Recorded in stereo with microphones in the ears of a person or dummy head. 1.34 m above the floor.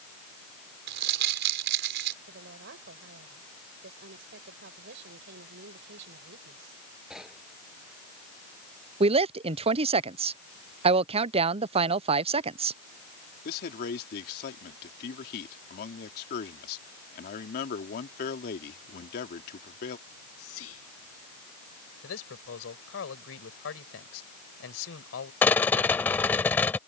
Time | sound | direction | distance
0.9 | crumpling | 65° right (ahead or behind) | ?
2.2 | a woman speaking | 75° right (ahead or behind) | ?
7.1 | knocking | 5° right (ahead or behind) | ?
9.0 | a woman speaking | 30° right (ahead or behind) | ?
13.4 | a man speaking | 55° left (ahead or behind) | ?
20.1 | whispering | 90° left | ?
22.0 | a man speaking | 85° left | ?
25.4 | a rattle | 10° left (ahead or behind) | ?